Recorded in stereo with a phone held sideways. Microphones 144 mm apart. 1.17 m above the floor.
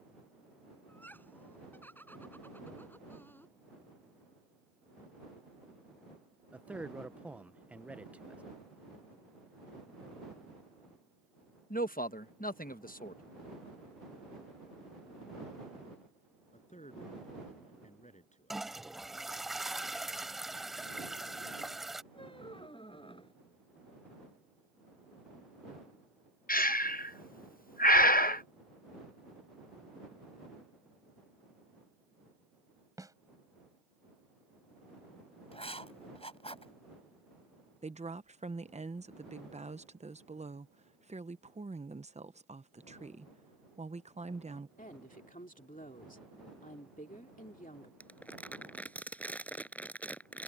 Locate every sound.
0.9 s laughter: 15° left (ahead or behind)
6.5 s a man speaking: 10° right (ahead or behind)
11.7 s a man speaking: 80° left
16.5 s a man speaking: 55° left (ahead or behind)
18.5 s a toilet flushing: centre (ahead or behind)
22.1 s a squeak: 40° left (ahead or behind)
26.5 s breathing: 85° left
33.0 s a snare drum: 25° right (ahead or behind)
35.5 s writing: 45° left (ahead or behind)
37.8 s a woman speaking: 50° right (ahead or behind)
44.8 s a woman speaking: 70° left (ahead or behind)
48.0 s crumpling: 10° left (ahead or behind)